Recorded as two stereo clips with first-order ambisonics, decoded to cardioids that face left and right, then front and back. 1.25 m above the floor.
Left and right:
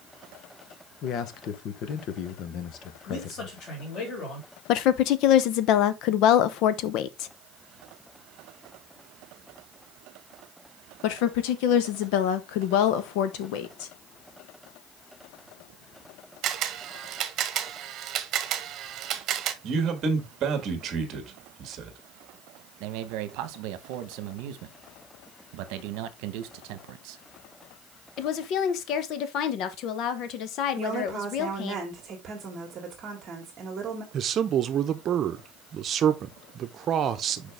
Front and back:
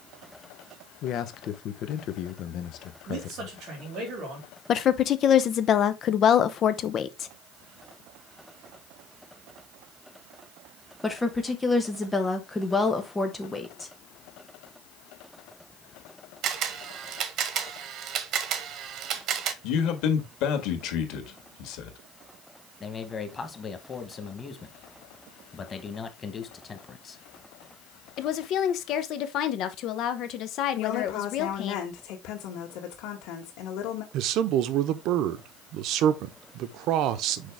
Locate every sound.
1.0 s a man speaking: 45° left, 0.9 m
3.1 s a man speaking: 135° left, 4 m
4.7 s a woman speaking: 60° left, 0.7 m
11.0 s a woman speaking: 80° left, 1.1 m
16.4 s a camera shutter: 140° right, 0.9 m
19.6 s a man speaking: 30° right, 1.7 m
22.8 s a man speaking: 70° right, 1.0 m
28.2 s a woman speaking: 45° left, 0.8 m
30.8 s a woman speaking: 30° right, 1.9 m
34.1 s a man speaking: 145° right, 0.7 m